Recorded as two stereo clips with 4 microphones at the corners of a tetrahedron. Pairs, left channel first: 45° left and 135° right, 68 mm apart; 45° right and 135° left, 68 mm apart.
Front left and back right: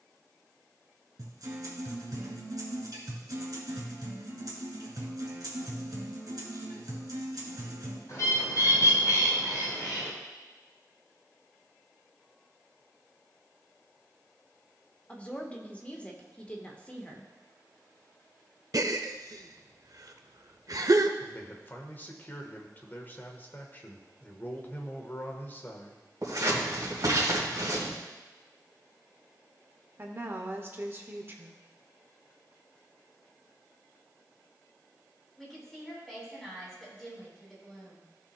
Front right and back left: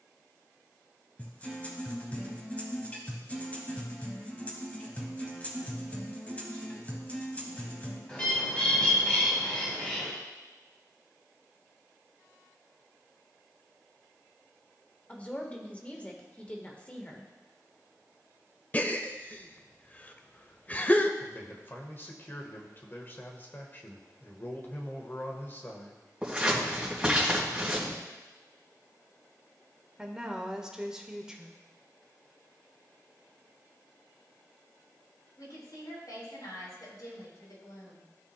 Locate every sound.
1.2 s a guitar: 115° right, 2.5 m
8.1 s a bird: 20° left, 3 m
15.1 s a woman speaking: straight ahead, 1.1 m
18.7 s a gasp: 110° right, 0.5 m
21.2 s a man speaking: 5° right, 1.2 m
26.2 s scissors: 150° right, 2.5 m
30.0 s a woman speaking: 155° right, 1.1 m
35.4 s a woman speaking: 40° right, 3.5 m